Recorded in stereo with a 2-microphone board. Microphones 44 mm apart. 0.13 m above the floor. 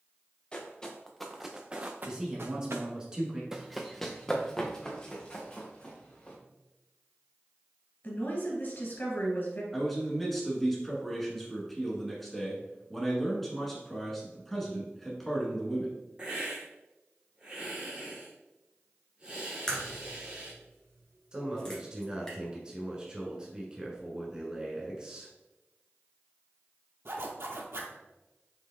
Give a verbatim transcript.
To see him once more was too great. The noise of this discovery was very... I was in the midst of these preparations for appeal the next day when I learned to my surprise that the president had pardoned the women. Some mothers do not think it too much trouble to be careful where they lay eggs.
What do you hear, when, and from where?
0.5 s footsteps: 25° left (ahead or behind), 1.2 m; by 2.9 s 75° right (ahead or behind), 1.0 m
2.0 s a man speaking: 20° right (ahead or behind), 1.3 m
3.5 s running footsteps: 10° right (ahead or behind), 0.5 m; by 6.4 s 25° left (ahead or behind), 2.5 m
8.0 s a woman speaking: 45° left (ahead or behind), 1.8 m
9.7 s a man speaking: centre (ahead or behind), 1.4 m
16.2 s a hiss: 20° right (ahead or behind), 1.3 m
19.7 s a crack: 15° left (ahead or behind), 1.7 m
21.3 s a man speaking: 20° right (ahead or behind), 1.2 m
27.1 s a zipper: 60° right (ahead or behind), 0.9 m